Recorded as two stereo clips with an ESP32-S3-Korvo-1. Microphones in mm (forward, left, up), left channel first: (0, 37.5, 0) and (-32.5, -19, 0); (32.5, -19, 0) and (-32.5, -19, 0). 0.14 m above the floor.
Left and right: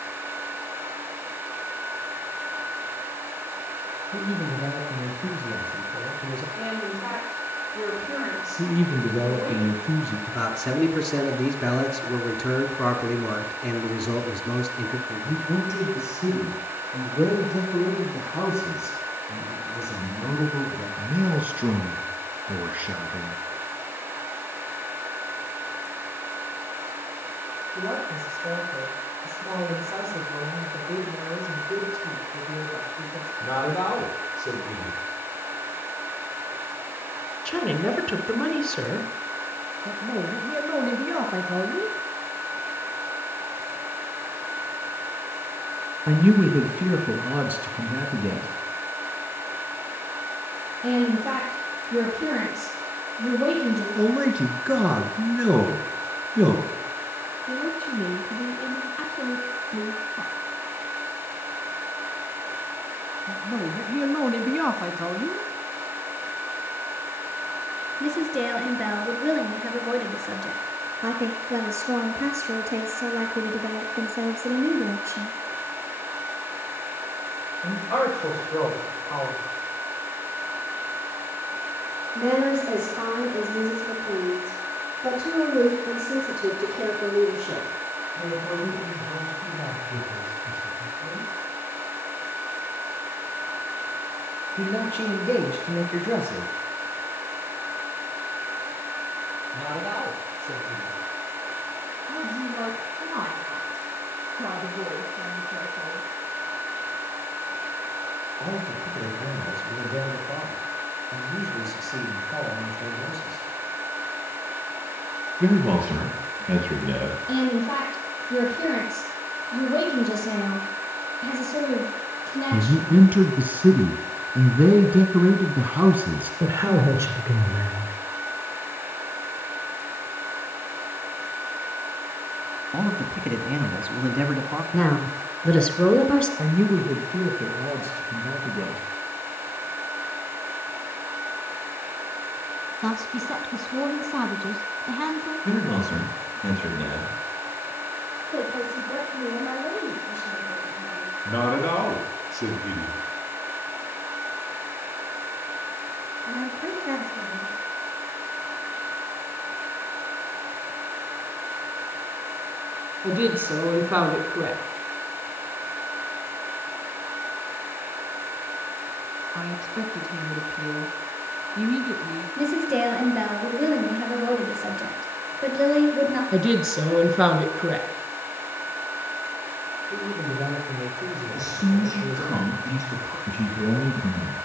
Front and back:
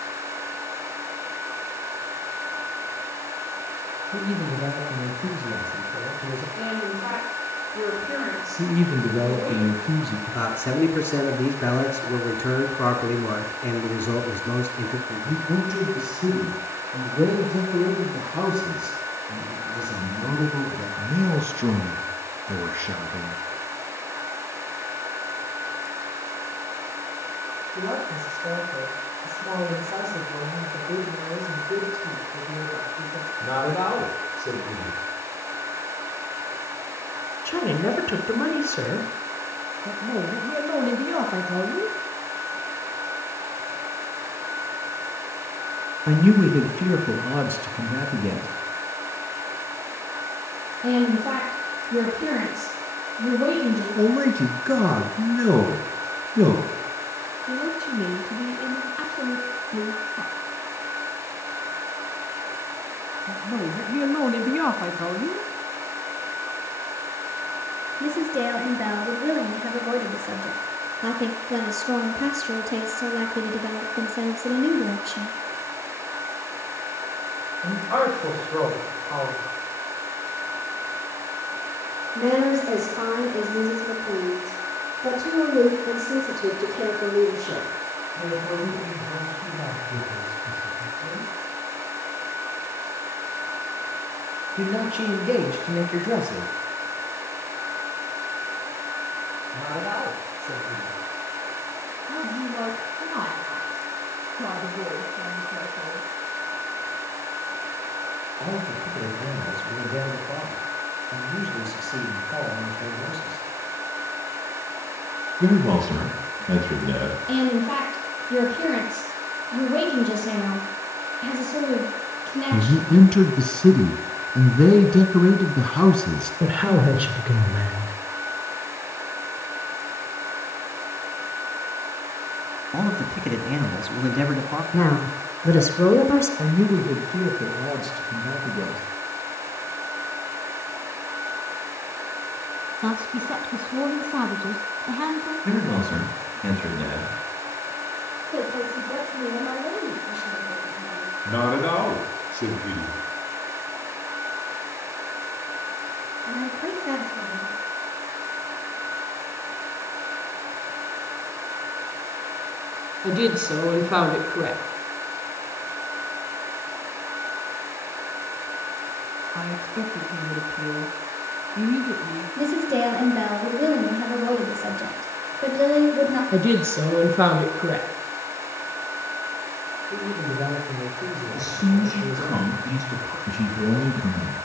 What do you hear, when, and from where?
4.1 s a man speaking: 95° left, 3.5 m; by 6.5 s 135° left, 3 m
6.5 s a woman speaking: 160° left, 7.5 m
8.6 s a man speaking: 95° left, 2.5 m
10.3 s a man speaking: 15° left, 1.5 m
15.1 s a man speaking: 105° left, 5 m
21.0 s a man speaking: 175° right, 1.5 m
27.8 s a woman speaking: 155° left, 5.5 m
33.4 s a man speaking: 45° left, 5 m
37.5 s a woman speaking: straight ahead, 1.3 m
39.9 s a woman speaking: 170° left, 2.5 m
46.1 s a man speaking: 170° right, 1.6 m
50.8 s a woman speaking: 165° left, 6 m
54.0 s a man speaking: 170° left, 1.9 m
57.5 s a woman speaking: 110° left, 1.4 m
63.3 s a woman speaking: 10° left, 1.1 m
68.0 s a woman speaking: 140° left, 2.0 m
71.0 s a woman speaking: 160° right, 2 m
77.6 s a man speaking: 95° left, 8 m
82.2 s a woman speaking: 170° left, 6 m
88.2 s a man speaking: 40° left, 5.5 m
94.6 s a man speaking: 110° left, 3.5 m
99.5 s a man speaking: 135° left, 4.5 m
102.1 s a woman speaking: 175° right, 2 m
108.4 s a man speaking: 85° left, 4 m
115.4 s a man speaking: 175° left, 2.5 m
117.3 s a woman speaking: 70° left, 4 m
122.5 s a man speaking: 70° right, 1.4 m
126.4 s a man speaking: 120° right, 1.8 m
132.7 s a man speaking: 125° right, 1.1 m
134.7 s a woman speaking: 5° right, 1.3 m
136.4 s a man speaking: 175° right, 2.5 m
142.8 s a woman speaking: 150° left, 1.1 m
145.4 s a man speaking: 65° left, 3 m
148.3 s a woman speaking: 115° left, 6 m
151.2 s a man speaking: 55° left, 2.5 m
156.3 s a woman speaking: 165° right, 3 m
163.0 s a woman speaking: 125° right, 1.7 m
169.3 s a woman speaking: 160° left, 1.8 m
172.4 s a woman speaking: 160° left, 3.5 m
176.3 s a woman speaking: 160° left, 1.9 m
179.9 s a man speaking: 165° left, 6.5 m
181.3 s a man speaking: 30° left, 6.5 m
183.3 s a man speaking: 90° left, 1.3 m